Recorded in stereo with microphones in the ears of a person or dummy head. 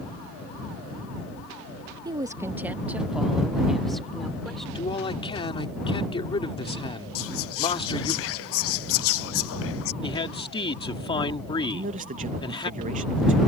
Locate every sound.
2.0 s a woman speaking: 20° right (ahead or behind); by 4.7 s 5° left (ahead or behind)
4.8 s a man speaking: 30° left (ahead or behind)
7.2 s whispering: 65° left (ahead or behind)
10.0 s a man speaking: 25° left (ahead or behind)
11.7 s a man speaking: 35° right (ahead or behind)